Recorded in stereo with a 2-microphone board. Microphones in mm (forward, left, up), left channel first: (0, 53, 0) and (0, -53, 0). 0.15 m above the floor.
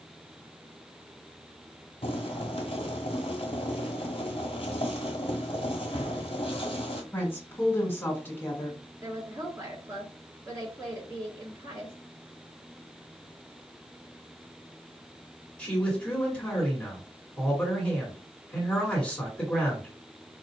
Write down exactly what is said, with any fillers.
Prince pulled himself together. There was a Hellfire Club where they played at being impious. She withdrew entirely now, all but her hand, and her eyes sought the ground.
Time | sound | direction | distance
2.0 | boiling | 55° left (ahead or behind) | 1.2 m
7.1 | a woman speaking | 20° left (ahead or behind) | 1.6 m
9.0 | a woman speaking | 35° right (ahead or behind) | 2.5 m
15.6 | a man speaking | 5° left (ahead or behind) | 2 m